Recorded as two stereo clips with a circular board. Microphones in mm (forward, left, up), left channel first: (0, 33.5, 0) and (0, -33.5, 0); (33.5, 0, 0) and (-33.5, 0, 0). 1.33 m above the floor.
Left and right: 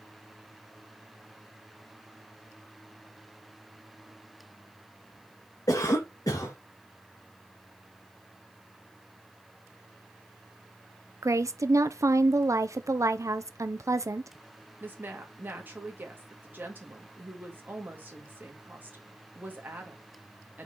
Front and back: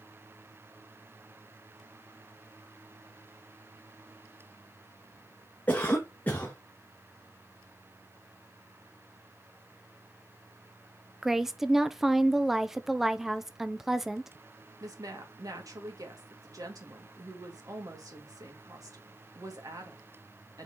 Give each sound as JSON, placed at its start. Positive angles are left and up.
{"t": 5.7, "sound": "a cough", "azimuth_deg": 65, "distance_m": 1.2}
{"t": 11.2, "sound": "a woman speaking", "azimuth_deg": -95, "distance_m": 0.7}
{"t": 14.8, "sound": "a woman speaking", "azimuth_deg": -150, "distance_m": 2.0}